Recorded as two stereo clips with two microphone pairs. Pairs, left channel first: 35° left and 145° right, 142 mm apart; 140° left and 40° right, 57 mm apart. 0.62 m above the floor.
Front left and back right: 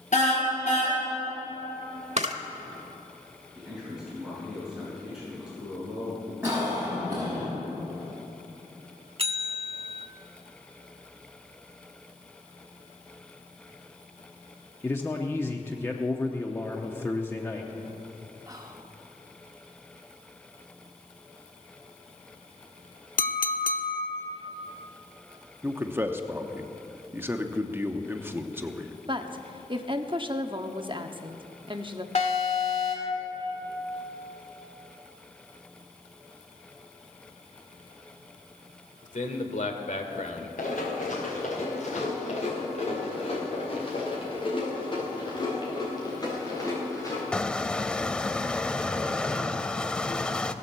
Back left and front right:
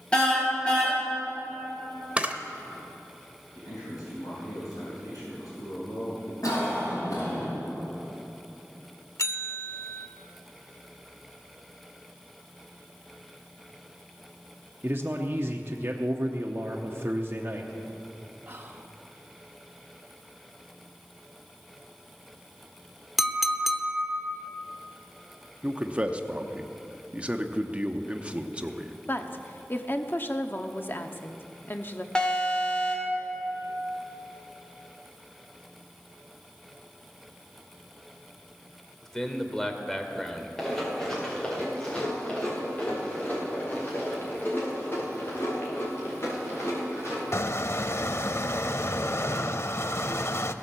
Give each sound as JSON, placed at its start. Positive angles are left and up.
{"t": 0.1, "sound": "a car horn", "azimuth_deg": 70, "distance_m": 5.5}
{"t": 2.2, "sound": "a camera shutter", "azimuth_deg": -110, "distance_m": 1.0}
{"t": 3.5, "sound": "a man speaking", "azimuth_deg": 130, "distance_m": 6.0}
{"t": 6.4, "sound": "a cough", "azimuth_deg": 140, "distance_m": 5.0}
{"t": 9.2, "sound": "a bell", "azimuth_deg": 165, "distance_m": 0.8}
{"t": 14.8, "sound": "a man speaking", "azimuth_deg": -30, "distance_m": 0.7}
{"t": 18.5, "sound": "whispering", "azimuth_deg": -90, "distance_m": 1.0}
{"t": 23.2, "sound": "a clink", "azimuth_deg": 50, "distance_m": 0.8}
{"t": 25.6, "sound": "a man speaking", "azimuth_deg": -85, "distance_m": 0.8}
{"t": 29.1, "sound": "a woman speaking", "azimuth_deg": 175, "distance_m": 0.9}
{"t": 32.1, "sound": "an alarm", "azimuth_deg": 70, "distance_m": 2.0}
{"t": 39.0, "sound": "a man speaking", "azimuth_deg": 60, "distance_m": 1.7}
{"t": 40.6, "sound": "running footsteps", "azimuth_deg": 60, "distance_m": 4.5}
{"t": 47.3, "sound": "a squeak", "azimuth_deg": 115, "distance_m": 0.5}